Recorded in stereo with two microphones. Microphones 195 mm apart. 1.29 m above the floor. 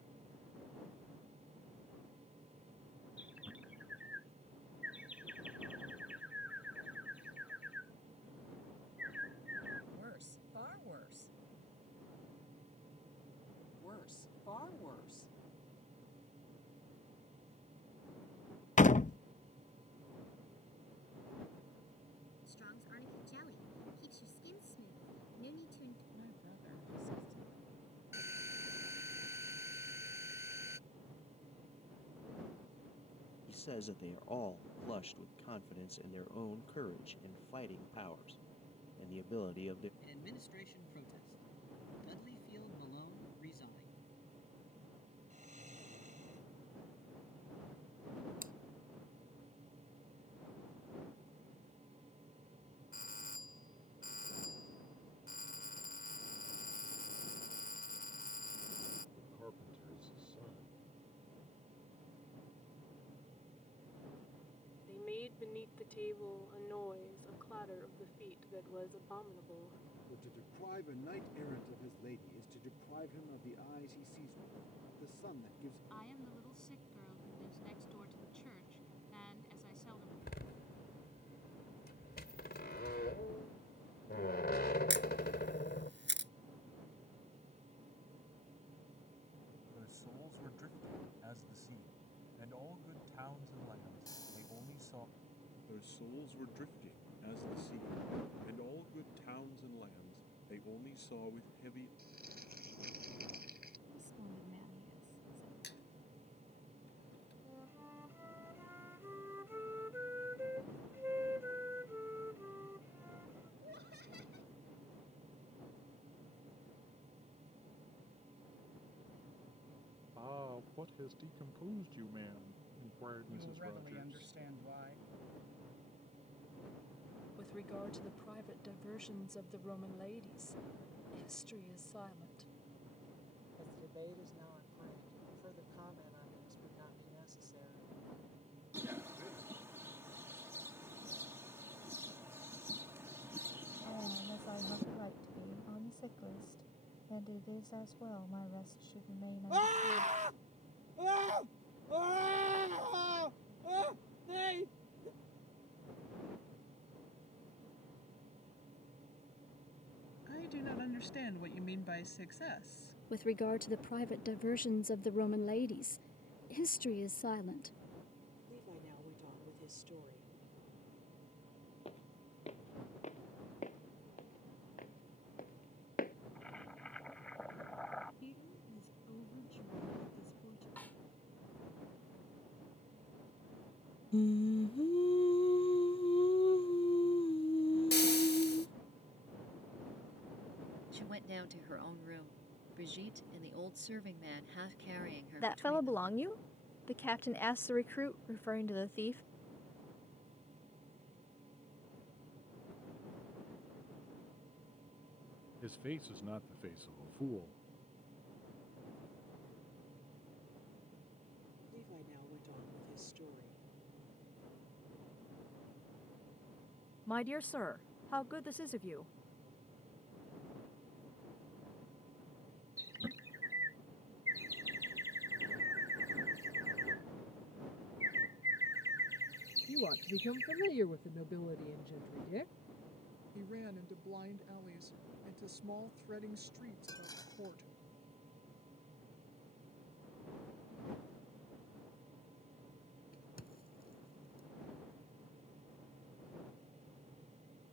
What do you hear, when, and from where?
3.2 s a bird: 5° right (ahead or behind)
9.9 s a woman speaking: 90° right
13.8 s a woman speaking: 25° left (ahead or behind)
18.8 s a door slam: 45° left (ahead or behind)
22.5 s a woman speaking: 70° left (ahead or behind)
26.1 s a woman speaking: 85° right
28.1 s a drill: 15° right (ahead or behind)
33.5 s a man speaking: 35° left (ahead or behind)
40.0 s a man speaking: 60° left (ahead or behind)
45.3 s snoring: 40° right (ahead or behind)
48.4 s chewing: 50° right (ahead or behind)
52.9 s a doorbell: 50° left (ahead or behind)
59.1 s a man speaking: 5° right (ahead or behind)
64.8 s a woman speaking: 5° left (ahead or behind)
70.1 s a man speaking: 65° left (ahead or behind)
75.9 s a woman speaking: 5° left (ahead or behind)
80.2 s a door slam: 60° left (ahead or behind)
84.9 s a camera shutter: 75° right (ahead or behind)
89.8 s a man speaking: 15° right (ahead or behind)
94.1 s frying: 20° left (ahead or behind)
95.7 s a man speaking: 65° left (ahead or behind)
102.0 s crumpling: 60° right (ahead or behind)
103.9 s a woman speaking: 40° right (ahead or behind)
105.6 s a squeak: 75° left (ahead or behind)
107.5 s a flute: 10° right (ahead or behind)
113.6 s laughter: 70° right (ahead or behind)
120.2 s a man speaking: 25° right (ahead or behind)
123.3 s a man speaking: 80° right
127.4 s a woman speaking: centre (ahead or behind)
133.6 s a woman speaking: 20° right (ahead or behind)
138.7 s a bird: 15° right (ahead or behind)
143.8 s a woman speaking: 25° left (ahead or behind)
149.5 s a scream: 40° right (ahead or behind)
160.3 s a woman speaking: 65° left (ahead or behind)
163.1 s a woman speaking: 50° left (ahead or behind)
168.5 s a woman speaking: 45° right (ahead or behind)
171.8 s footsteps: 35° left (ahead or behind); by 176.2 s 50° left (ahead or behind)
176.3 s boiling: 5° left (ahead or behind)
178.2 s a woman speaking: 35° left (ahead or behind)
180.8 s a snare drum: 10° left (ahead or behind)
184.1 s singing: 30° left (ahead or behind)
187.9 s frying: 65° left (ahead or behind)
190.9 s a woman speaking: 85° right
195.4 s a woman speaking: 10° left (ahead or behind)
205.6 s a man speaking: 5° right (ahead or behind)
211.7 s a woman speaking: 55° right (ahead or behind)
217.1 s a woman speaking: 10° left (ahead or behind)
222.8 s a bird: 15° right (ahead or behind)
229.7 s a woman speaking: 60° left (ahead or behind)
233.3 s a woman speaking: 65° right (ahead or behind)
236.9 s dishes clattering: 20° left (ahead or behind)
243.1 s a crack: 55° left (ahead or behind)